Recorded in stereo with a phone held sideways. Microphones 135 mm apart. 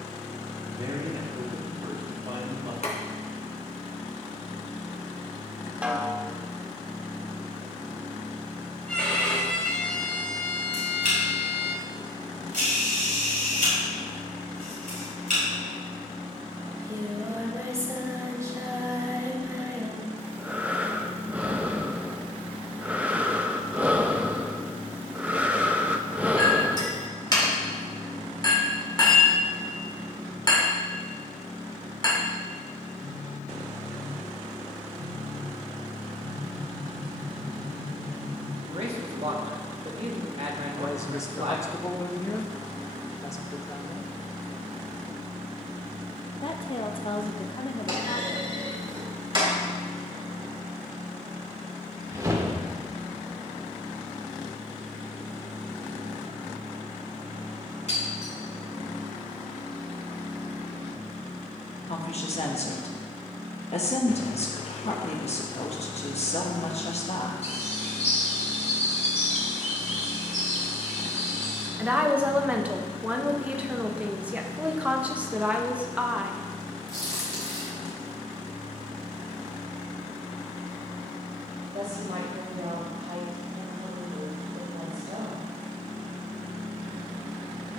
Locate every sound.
0.6 s a man speaking: 40° right (ahead or behind), 3 m
2.8 s boiling: 60° left (ahead or behind), 2.5 m
5.8 s a snare drum: 10° right (ahead or behind), 1.2 m
8.9 s a violin: 10° left (ahead or behind), 3 m
10.7 s a camera shutter: 80° right, 5 m
16.6 s singing: 20° right (ahead or behind), 1.6 m
20.2 s breathing: 10° right (ahead or behind), 0.7 m
26.4 s a clink: 35° left (ahead or behind), 2.5 m
32.8 s a phone buzzing: 90° right, 3.5 m
38.7 s a man speaking: 50° right (ahead or behind), 1.8 m
40.8 s a woman speaking: 20° left (ahead or behind), 1.1 m
46.4 s a woman speaking: 40° left (ahead or behind), 0.7 m
47.9 s a clunk: 40° right (ahead or behind), 3.5 m
52.1 s a whoosh: 25° right (ahead or behind), 1.0 m
57.9 s breaking glass: 55° left (ahead or behind), 4.5 m
61.9 s a woman speaking: 50° left (ahead or behind), 1.2 m
67.4 s a bird: 55° left (ahead or behind), 2.5 m
71.8 s a woman speaking: 10° right (ahead or behind), 1.0 m
76.9 s a crack: 50° right (ahead or behind), 4.5 m
81.7 s a woman speaking: 60° right (ahead or behind), 4 m